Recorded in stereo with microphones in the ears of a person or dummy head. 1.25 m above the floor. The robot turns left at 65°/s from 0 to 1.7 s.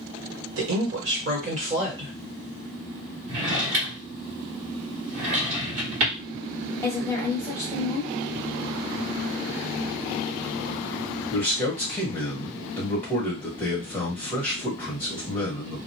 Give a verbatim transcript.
The English broke and fled. Isn't there any such thing? Their scouts came in and reported that they had found fresh footprints of men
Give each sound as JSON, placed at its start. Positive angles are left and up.
{"t": 0.6, "sound": "a woman speaking", "azimuth_deg": -80, "distance_m": 1.3}
{"t": 3.3, "sound": "a drawer", "side_deg": -35, "distance_m": 1.0}
{"t": 6.8, "sound": "a woman speaking", "side_deg": 15, "distance_m": 1.4}
{"t": 11.3, "sound": "a man speaking", "side_deg": 15, "distance_m": 1.3}